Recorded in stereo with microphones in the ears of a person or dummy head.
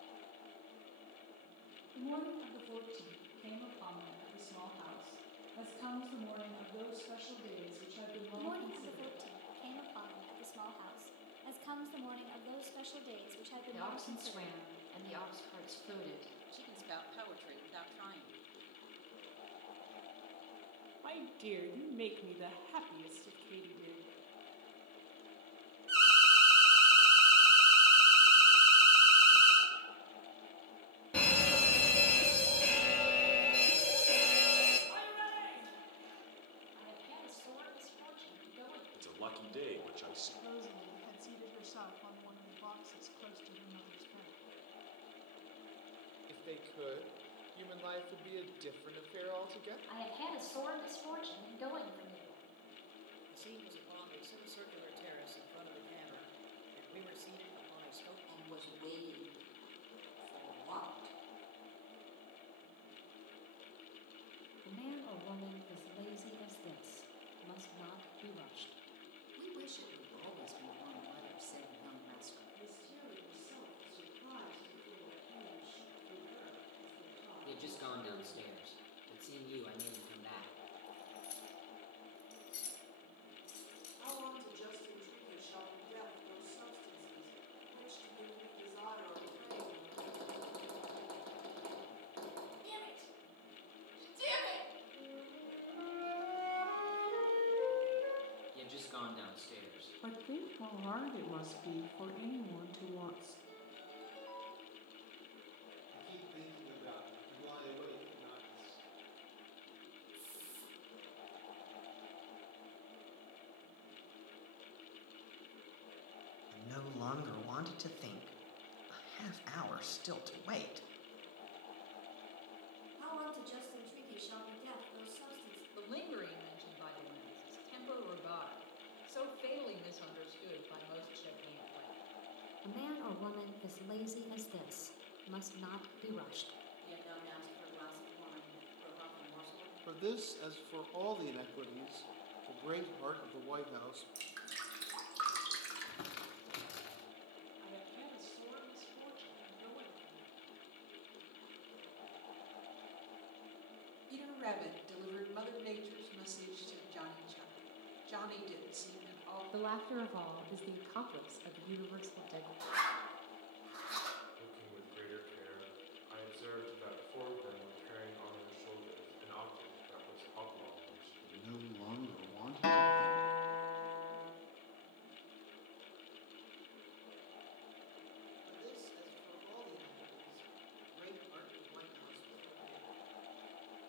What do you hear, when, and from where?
1.9 s a woman speaking: 25° right (ahead or behind), 1.7 m
8.4 s a woman speaking: 25° right (ahead or behind), 0.9 m
13.7 s a woman speaking: 10° left (ahead or behind), 1.2 m
16.5 s a woman speaking: 65° right (ahead or behind), 1.0 m
21.0 s a woman speaking: 35° right (ahead or behind), 0.6 m
25.9 s an alarm: 55° right (ahead or behind), 1.7 m
31.1 s a fire alarm: 10° left (ahead or behind), 1.3 m
34.9 s a shout: 40° right (ahead or behind), 3 m
36.8 s a woman speaking: 45° right (ahead or behind), 3 m
38.9 s a man speaking: 65° right (ahead or behind), 1.0 m
40.4 s a woman speaking: 85° left, 1.0 m
46.3 s a woman speaking: 30° right (ahead or behind), 0.7 m
49.9 s a woman speaking: 15° left (ahead or behind), 1.8 m
53.3 s a man speaking: 40° right (ahead or behind), 1.0 m
58.3 s a woman speaking: 70° right (ahead or behind), 2.5 m
64.7 s a woman speaking: 35° left (ahead or behind), 0.8 m
69.4 s a woman speaking: 55° right (ahead or behind), 1.1 m
72.5 s a woman speaking: 45° right (ahead or behind), 3 m
77.5 s a man speaking: 60° left (ahead or behind), 0.7 m
79.8 s keys jangling: 50° left (ahead or behind), 1.3 m
84.0 s a woman speaking: 60° right (ahead or behind), 3.5 m
89.1 s tapping: 50° right (ahead or behind), 2 m
92.6 s a shout: 45° right (ahead or behind), 3.5 m
95.0 s a flute: 45° right (ahead or behind), 2.5 m
98.5 s a man speaking: 5° left (ahead or behind), 2.5 m
100.0 s a woman speaking: 25° left (ahead or behind), 0.7 m
103.5 s a piano: 25° right (ahead or behind), 3 m
105.9 s a man speaking: 70° right (ahead or behind), 1.7 m
110.1 s a hiss: 35° right (ahead or behind), 3 m
116.5 s a man speaking: 75° left (ahead or behind), 0.8 m
123.0 s a woman speaking: 55° right (ahead or behind), 3 m
125.8 s a woman speaking: 65° left (ahead or behind), 1.3 m
132.6 s a woman speaking: 80° left, 0.8 m
136.8 s a woman speaking: 70° right (ahead or behind), 2.5 m
139.9 s a man speaking: 25° right (ahead or behind), 0.6 m
144.2 s dripping: 70° right (ahead or behind), 1.6 m
145.7 s crumpling: 65° left (ahead or behind), 0.6 m
147.6 s a woman speaking: 70° right (ahead or behind), 0.9 m
154.1 s a woman speaking: 80° right, 1.8 m
159.5 s a woman speaking: 60° right (ahead or behind), 0.6 m
162.6 s a zipper: 75° right (ahead or behind), 3.5 m
164.4 s a man speaking: 75° right (ahead or behind), 3.5 m
171.2 s a man speaking: 25° left (ahead or behind), 0.5 m
172.6 s a guitar: 55° left (ahead or behind), 1.5 m
178.5 s a man speaking: 70° right (ahead or behind), 2 m